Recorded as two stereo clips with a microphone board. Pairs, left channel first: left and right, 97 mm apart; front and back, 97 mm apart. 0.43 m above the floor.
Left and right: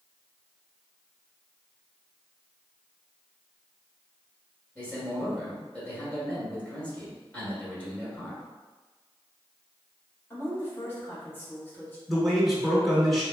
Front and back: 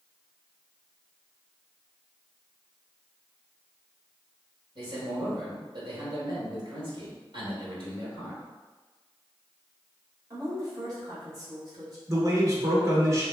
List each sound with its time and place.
4.8 s a man speaking: 165° left, 1.8 m
10.3 s a woman speaking: 145° left, 1.9 m
12.1 s a man speaking: straight behind, 0.8 m